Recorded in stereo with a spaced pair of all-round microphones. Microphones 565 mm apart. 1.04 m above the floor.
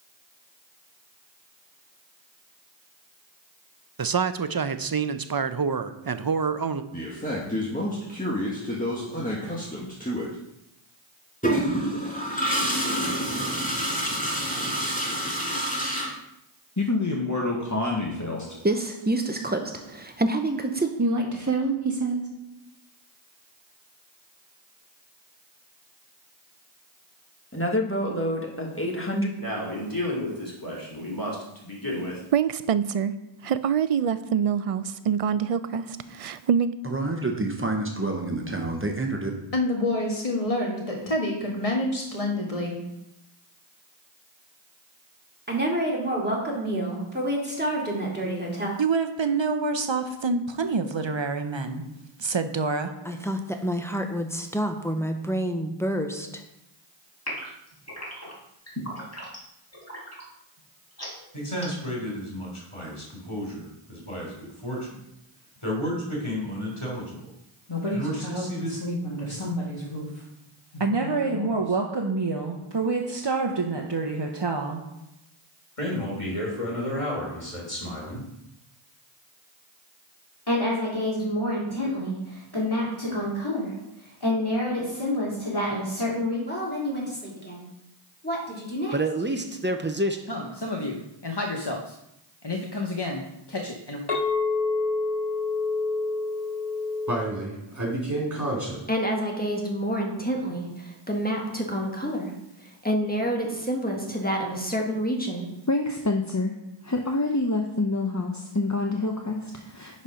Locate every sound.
4.0 s a man speaking: 40° right (ahead or behind), 0.5 m
6.9 s a man speaking: 15° left (ahead or behind), 1.4 m
11.4 s a toilet flushing: 15° left (ahead or behind), 2.5 m
16.8 s a man speaking: 30° left (ahead or behind), 1.2 m
18.6 s a woman speaking: 20° right (ahead or behind), 0.6 m
21.0 s a woman speaking: 30° right (ahead or behind), 1.2 m
27.5 s a woman speaking: 20° left (ahead or behind), 1.5 m
29.4 s a man speaking: 35° left (ahead or behind), 3 m
32.3 s a woman speaking: 75° right (ahead or behind), 0.5 m
36.8 s a man speaking: 20° right (ahead or behind), 1.0 m
39.5 s a woman speaking: 85° left, 1.5 m
45.5 s a woman speaking: 15° right (ahead or behind), 2.5 m
48.8 s a woman speaking: 50° right (ahead or behind), 0.8 m
53.0 s a woman speaking: 5° left (ahead or behind), 0.7 m
57.3 s a gasp: 25° left (ahead or behind), 3 m
61.3 s a man speaking: 60° left (ahead or behind), 3 m
67.7 s a woman speaking: 50° left (ahead or behind), 1.9 m
70.8 s a woman speaking: 45° right (ahead or behind), 0.8 m
75.8 s a man speaking: 70° left (ahead or behind), 2.5 m
80.5 s a woman speaking: 40° left (ahead or behind), 2.5 m
86.5 s a woman speaking: 15° left (ahead or behind), 2.5 m
88.9 s a man speaking: 20° right (ahead or behind), 0.7 m
90.3 s a man speaking: 45° left (ahead or behind), 0.9 m
94.1 s a clink: 60° left (ahead or behind), 3 m
97.1 s a man speaking: 30° right (ahead or behind), 3.5 m
98.9 s a woman speaking: 15° left (ahead or behind), 1.4 m
105.7 s a woman speaking: 30° left (ahead or behind), 0.6 m